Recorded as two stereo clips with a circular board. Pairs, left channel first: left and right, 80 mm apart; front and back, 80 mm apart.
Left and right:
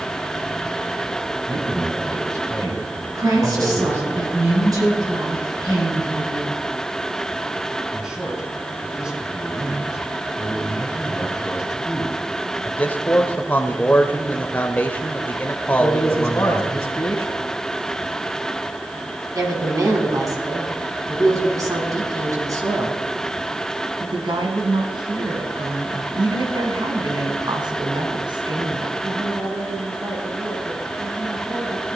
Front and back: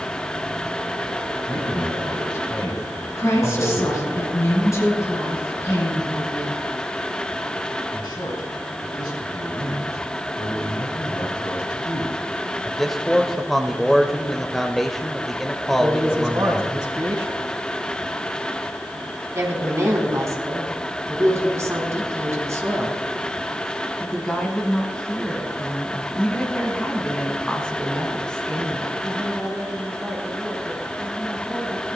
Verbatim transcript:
Christ said that men took life and had it. A discourse upon the origins and the foundation of the inequality among men. Every man lies there, the roots would sunk deeply into the soil. The guy would not fear, and even if there had been any possible methods,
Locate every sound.
1.5 s a man speaking: 55° right, 2.5 m; by 4.2 s 35° right, 4 m
3.1 s a woman speaking: 50° right, 4.5 m
7.9 s a man speaking: 10° right, 4 m
12.7 s a man speaking: 85° left, 0.8 m
15.8 s a man speaking: 145° left, 2.5 m
19.4 s a woman speaking: 130° right, 3 m
24.0 s a woman speaking: 80° right, 3 m
29.0 s a woman speaking: 105° right, 7.5 m